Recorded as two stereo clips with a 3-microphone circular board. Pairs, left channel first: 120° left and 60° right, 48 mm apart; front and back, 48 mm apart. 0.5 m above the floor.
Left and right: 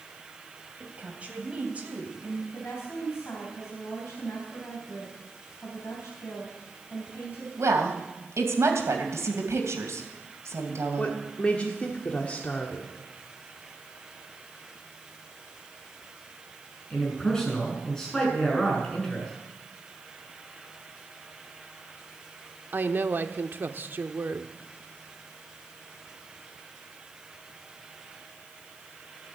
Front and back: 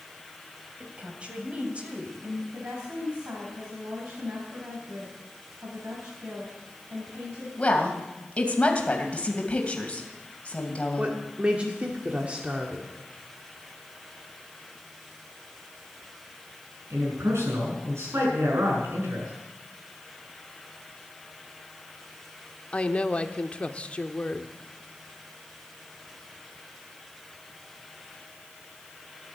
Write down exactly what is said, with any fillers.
It captured me, too, and the vessel inside has a large hermaphrodite lid of a Dutch bill and painted... Well, it's much better to see the pictures, said Adela. What made you think that I started? An impersonal and slightly ironic interest. I know I can trust your word.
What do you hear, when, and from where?
0.8 s a woman speaking: 120° right, 2.5 m
2.5 s a woman speaking: 165° left, 4 m
7.6 s a woman speaking: 65° right, 3 m
11.0 s a woman speaking: 150° left, 1.4 m
16.9 s a man speaking: 160° right, 6 m
22.7 s a woman speaking: 55° right, 0.9 m